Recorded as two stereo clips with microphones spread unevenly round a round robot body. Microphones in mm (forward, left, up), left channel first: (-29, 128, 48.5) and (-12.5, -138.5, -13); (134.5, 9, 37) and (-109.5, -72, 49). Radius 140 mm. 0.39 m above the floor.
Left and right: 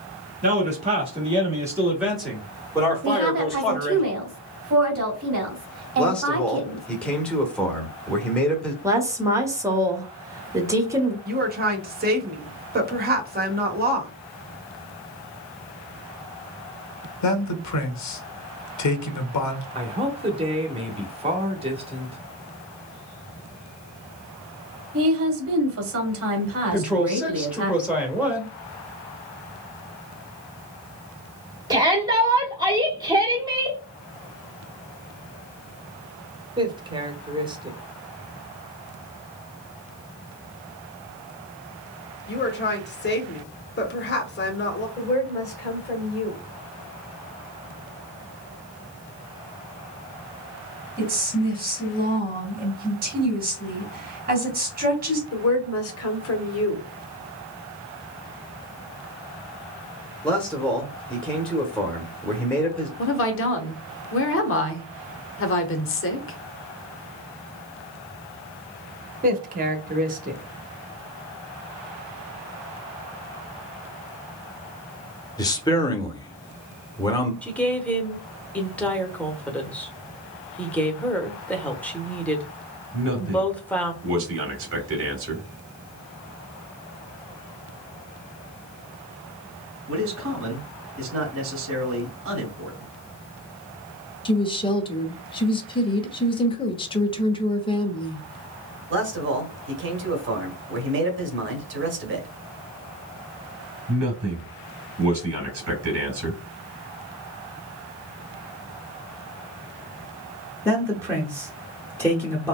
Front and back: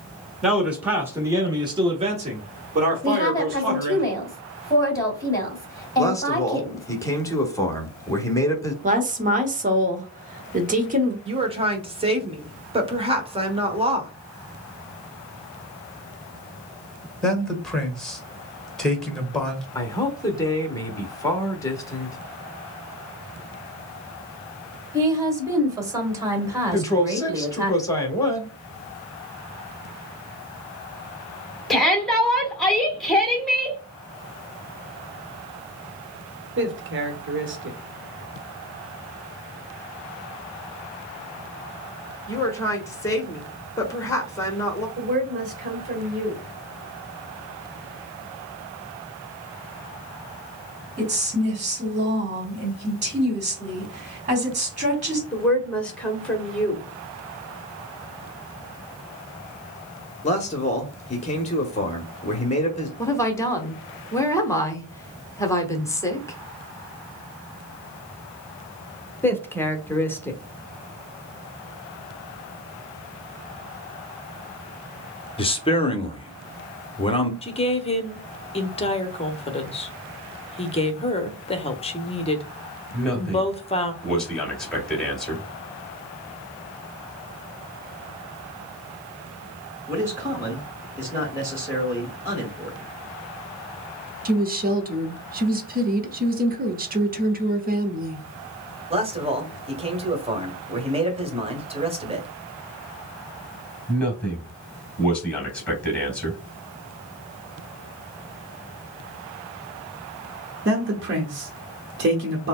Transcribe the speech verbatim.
Now it has passed, and the enemy is still advancing, but our fire grows hotter. We have at present two males, four adult females, and Last five of all, kittens. He came to a farm where he made up his... Bless my soul. The deacon... You are trying to save me, but perhaps I am not law. Then the prince, taking a bun... I hope the day may be far distant. He has been for some time past. Control six to Procyon one. Ten dollars? Are you kidding me? Fifth characteristic. You are trying to save me, but perhaps I am not. The word must come from you. It sniffs long and continuously as it stretches. The word must come from you. Last of all, he came to a farm where he made up his... What have I done? Where am I? Have I been sick? Fifth characteristic. Despairingly, when I'm... She gave him entire confidence. He gave her the help she needed. Nothing Both found... was the unexpected answer. What is common is not necessarily unimportant. She was sheltered, she was pitied, she was encouraged to return to her family. Last of all, he came to a farm where he made up his mind to rest a bit. Nothing was the unexpected answer. Then the prince, taking a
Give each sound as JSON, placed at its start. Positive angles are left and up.
{"t": 0.4, "sound": "a man speaking", "azimuth_deg": -70, "distance_m": 1.5}
{"t": 3.0, "sound": "a woman speaking", "azimuth_deg": -55, "distance_m": 2.0}
{"t": 6.0, "sound": "a man speaking", "azimuth_deg": -25, "distance_m": 1.2}
{"t": 8.8, "sound": "a woman speaking", "azimuth_deg": -130, "distance_m": 1.1}
{"t": 11.2, "sound": "a woman speaking", "azimuth_deg": -100, "distance_m": 1.3}
{"t": 17.2, "sound": "a man speaking", "azimuth_deg": 105, "distance_m": 1.2}
{"t": 19.8, "sound": "a man speaking", "azimuth_deg": -50, "distance_m": 1.1}
{"t": 24.9, "sound": "a woman speaking", "azimuth_deg": -85, "distance_m": 1.9}
{"t": 26.7, "sound": "a woman speaking", "azimuth_deg": -40, "distance_m": 1.3}
{"t": 31.7, "sound": "a shout", "azimuth_deg": -65, "distance_m": 1.3}
{"t": 36.6, "sound": "a man speaking", "azimuth_deg": -140, "distance_m": 1.1}
{"t": 42.3, "sound": "a woman speaking", "azimuth_deg": 75, "distance_m": 1.0}
{"t": 45.0, "sound": "a woman speaking", "azimuth_deg": 155, "distance_m": 1.6}
{"t": 51.0, "sound": "a woman speaking", "azimuth_deg": -105, "distance_m": 1.9}
{"t": 55.3, "sound": "a woman speaking", "azimuth_deg": 100, "distance_m": 1.1}
{"t": 60.2, "sound": "a man speaking", "azimuth_deg": -10, "distance_m": 0.9}
{"t": 63.0, "sound": "a woman speaking", "azimuth_deg": 85, "distance_m": 1.0}
{"t": 69.2, "sound": "a man speaking", "azimuth_deg": -60, "distance_m": 1.1}
{"t": 75.4, "sound": "a man speaking", "azimuth_deg": 5, "distance_m": 0.9}
{"t": 77.4, "sound": "a woman speaking", "azimuth_deg": -10, "distance_m": 0.9}
{"t": 82.9, "sound": "a man speaking", "azimuth_deg": -70, "distance_m": 2.0}
{"t": 89.9, "sound": "a man speaking", "azimuth_deg": -80, "distance_m": 1.7}
{"t": 94.2, "sound": "a woman speaking", "azimuth_deg": 175, "distance_m": 1.0}
{"t": 98.9, "sound": "a man speaking", "azimuth_deg": -95, "distance_m": 1.7}
{"t": 103.9, "sound": "a man speaking", "azimuth_deg": -65, "distance_m": 2.5}
{"t": 110.7, "sound": "a man speaking", "azimuth_deg": -170, "distance_m": 1.1}